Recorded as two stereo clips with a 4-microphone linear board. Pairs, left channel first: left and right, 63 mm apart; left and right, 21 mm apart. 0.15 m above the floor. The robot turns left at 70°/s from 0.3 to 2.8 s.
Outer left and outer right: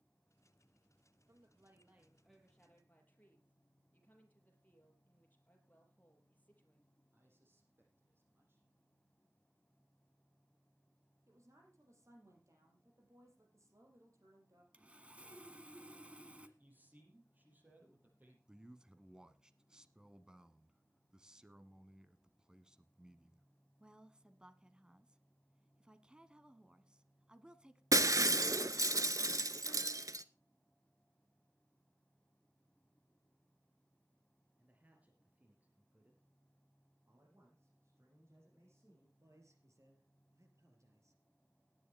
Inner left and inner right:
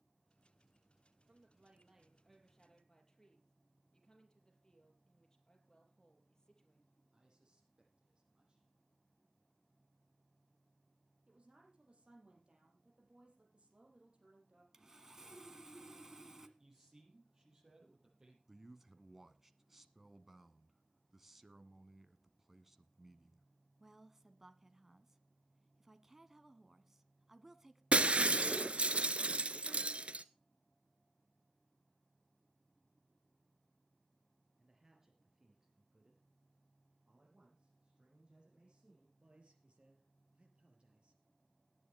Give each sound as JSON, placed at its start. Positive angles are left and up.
{"t": 1.3, "sound": "a woman speaking", "azimuth_deg": -100, "distance_m": 4.0}
{"t": 7.1, "sound": "a man speaking", "side_deg": -40, "distance_m": 5.5}
{"t": 11.3, "sound": "a woman speaking", "side_deg": -55, "distance_m": 5.5}
{"t": 14.7, "sound": "sawing", "side_deg": -20, "distance_m": 1.4}
{"t": 16.6, "sound": "a man speaking", "side_deg": -30, "distance_m": 5.0}
{"t": 18.5, "sound": "a man speaking", "side_deg": -10, "distance_m": 1.2}
{"t": 23.8, "sound": "a woman speaking", "side_deg": -15, "distance_m": 1.1}
{"t": 27.9, "sound": "breaking glass", "side_deg": -65, "distance_m": 0.5}
{"t": 34.6, "sound": "a man speaking", "side_deg": -25, "distance_m": 3.5}
{"t": 37.1, "sound": "a man speaking", "side_deg": -45, "distance_m": 6.5}
{"t": 39.2, "sound": "a man speaking", "side_deg": -55, "distance_m": 4.0}